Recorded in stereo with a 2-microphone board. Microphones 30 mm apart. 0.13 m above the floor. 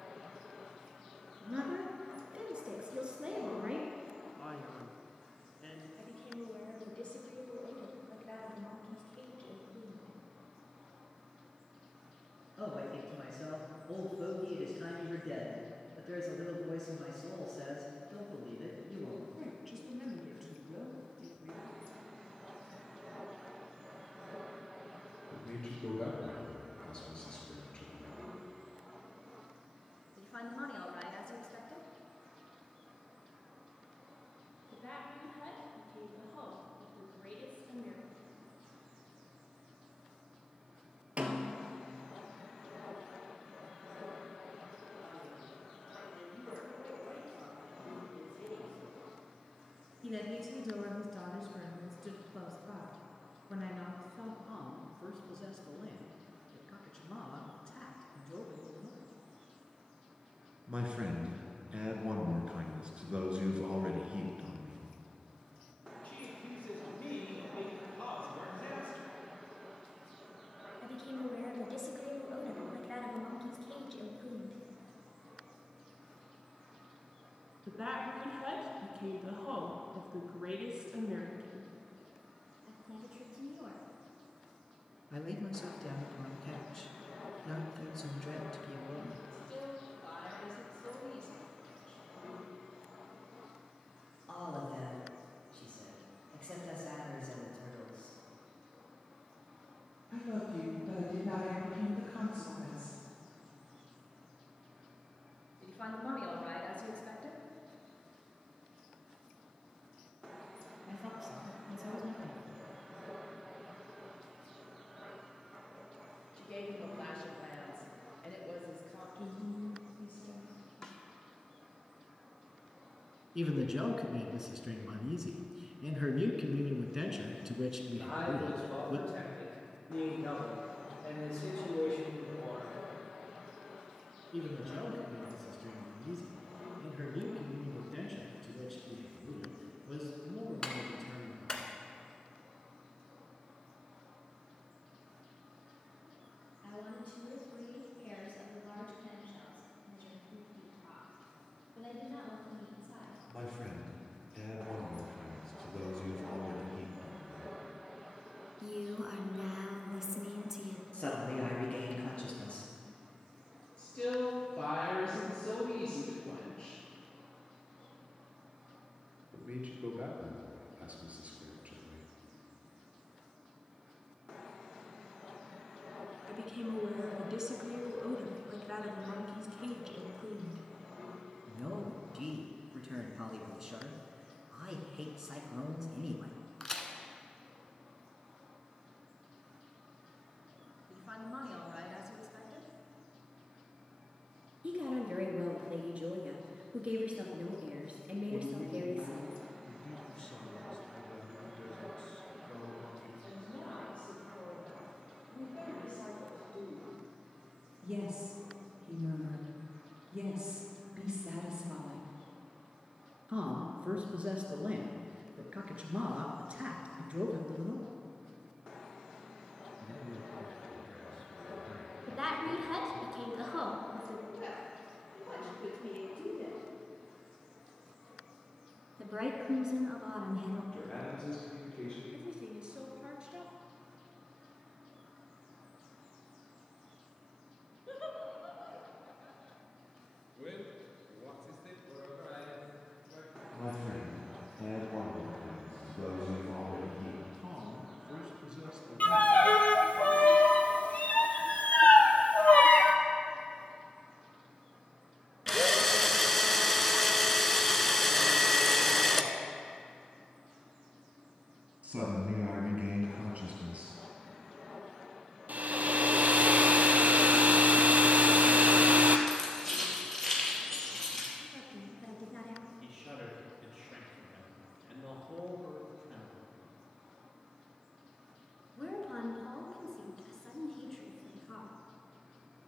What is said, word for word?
Mother, Fiddlesticks, you'll slay him, all right? Aye, Aunt. And I became aware of a disagreeable odor like that of a monkey's cage in the room. Oh, I think to myself, old fogey, it is time you were dead. But there is a little voice in my soul says, don't believe it, you won't. Right, just remember you're too low. We need to go back now, asked Missus Spring to the man. Did you find the money all right, as you expected? The backroom hut became the home of the greatest American. He led me to the door of his daughter's room and stood close by. When I knocked, felt on first possessed the land. The Kakachama attacked and drove it to the north. My friend, add one more kindness to those you have already heaped on me. She accuses me of being the cause of our disaster. I became aware of a disagreeable odor like that of a monkey's cage impugned. The Backroom Hut became the home of the greatest American. I planned a trip to New York. I laid myself down upon a couch, not without some dread to be alone. Still, why is it so easy? All of them, she said, except us adders and the turtles. I loved you, but I did not apprehend the consequence. Did you find the money all right, as you expected? I thought so, and so was my friend. She gave him a flash of glance, and it was as cocky as Even the joke made Missus String uneasy, and her mute communion with Densher, to which we had I was well protected, being double, and the situation before. Even the joke made Missus String uneasy, and her mute communion with Densher, to which we had alluded, was more than a determined. I wanted two or three pairs of the large pen shells, measuring three feet high, but I did not want them inside. My friend, add one more kindness to those you have already eaten. You are now listening to you. Suddenly I regained consciousness. Still, fire isn't so easy to quench. But we should go back then, asked Missus Square gently. I became aware of a disagreeable odor like that of a monkey's cage uncleaned. No, indeed, returned Polly with a shudder. I hate cyclones anyway. Did you find the money all right, as you expected? He got on very well with Lady Julia, who gave herself no airs and made herself very silent. Yes, he murmured. Yes, be satisfied. Tom first possessed the land, but Kakachama attacked and drove him to the north. But that reed hut became the home of the what could we do then? The bright crimson of autumn had Your Adams' communication. Everything is so parched up. Well, what is it for a My friend, add one more thing to those you've already healed. Tom first possessed the Suddenly I regained consciousness.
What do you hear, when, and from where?
1.4 s a woman speaking: 40° right (ahead or behind), 1.7 m
4.4 s a man speaking: 25° left (ahead or behind), 1.2 m
6.0 s a woman speaking: 45° left (ahead or behind), 2.5 m
12.6 s a man speaking: 15° left (ahead or behind), 1.8 m
19.3 s a woman speaking: centre (ahead or behind), 3 m
25.3 s a man speaking: 35° left (ahead or behind), 2 m
30.2 s a woman speaking: 35° left (ahead or behind), 1.3 m
34.7 s a woman speaking: 50° left (ahead or behind), 2.5 m
41.2 s a snare drum: 55° right (ahead or behind), 1.2 m
45.0 s a man speaking: 55° left (ahead or behind), 3 m
50.0 s a woman speaking: 5° left (ahead or behind), 1.6 m
54.5 s a man speaking: 25° left (ahead or behind), 1.3 m
60.7 s a man speaking: 40° right (ahead or behind), 1.5 m
66.0 s a man speaking: 65° left (ahead or behind), 3 m
70.8 s a woman speaking: 10° left (ahead or behind), 2 m
77.7 s a woman speaking: 30° right (ahead or behind), 1.8 m
82.7 s a woman speaking: 20° right (ahead or behind), 1.7 m
85.1 s a man speaking: 20° left (ahead or behind), 1.2 m
89.3 s a woman speaking: 35° left (ahead or behind), 3 m
94.3 s a man speaking: 40° left (ahead or behind), 4 m
100.1 s a woman speaking: 60° left (ahead or behind), 3.5 m
105.6 s a woman speaking: 50° left (ahead or behind), 2 m
110.8 s a man speaking: 5° right (ahead or behind), 2.5 m
116.4 s a woman speaking: 35° left (ahead or behind), 2.5 m
119.2 s a woman speaking: 60° left (ahead or behind), 2.5 m
120.8 s a snare drum: 25° left (ahead or behind), 1.1 m
123.3 s a man speaking: 15° right (ahead or behind), 1.1 m
128.0 s a man speaking: 50° left (ahead or behind), 4 m
134.3 s a man speaking: 5° left (ahead or behind), 1.7 m
140.6 s a clap: 25° left (ahead or behind), 1.0 m
146.6 s a woman speaking: 60° left (ahead or behind), 2.5 m
153.3 s a man speaking: 20° left (ahead or behind), 3 m
158.6 s a woman speaking: 15° right (ahead or behind), 1.0 m
160.9 s a man speaking: 45° left (ahead or behind), 3 m
163.8 s a woman speaking: 35° left (ahead or behind), 1.9 m
169.3 s a man speaking: 55° right (ahead or behind), 2.0 m
176.3 s a woman speaking: 20° right (ahead or behind), 1.2 m
181.5 s a man speaking: 15° right (ahead or behind), 1.1 m
186.6 s a crack: 20° left (ahead or behind), 1.1 m
190.9 s a woman speaking: 15° right (ahead or behind), 1.4 m
194.6 s a woman speaking: 50° right (ahead or behind), 1.9 m
198.3 s a man speaking: 30° left (ahead or behind), 1.9 m
203.2 s a woman speaking: 50° left (ahead or behind), 3 m
207.8 s a woman speaking: 20° right (ahead or behind), 1.8 m
213.3 s a man speaking: 45° right (ahead or behind), 1.6 m
219.8 s a man speaking: 45° left (ahead or behind), 2 m
222.1 s a woman speaking: 20° right (ahead or behind), 1.4 m
224.3 s a woman speaking: 55° left (ahead or behind), 4 m
229.0 s a woman speaking: 25° right (ahead or behind), 1.1 m
230.7 s a man speaking: 30° left (ahead or behind), 3.5 m
232.1 s a woman speaking: 35° right (ahead or behind), 1.6 m
237.9 s laughter: 25° left (ahead or behind), 1.4 m
240.3 s a man speaking: 10° left (ahead or behind), 2.0 m
241.8 s a man speaking: 55° left (ahead or behind), 3.5 m
243.5 s a man speaking: 55° left (ahead or behind), 2.5 m
247.4 s a man speaking: 25° right (ahead or behind), 1.6 m
249.0 s a violin: 60° left (ahead or behind), 0.8 m
255.5 s a drill: 10° left (ahead or behind), 0.6 m
261.8 s a man speaking: 55° right (ahead or behind), 3 m
265.5 s a hair dryer: 70° right (ahead or behind), 0.8 m
269.3 s keys jangling: 15° left (ahead or behind), 2.5 m
271.4 s a woman speaking: 40° left (ahead or behind), 1.6 m
272.8 s a man speaking: 5° left (ahead or behind), 2.5 m
278.8 s a woman speaking: 15° left (ahead or behind), 1.8 m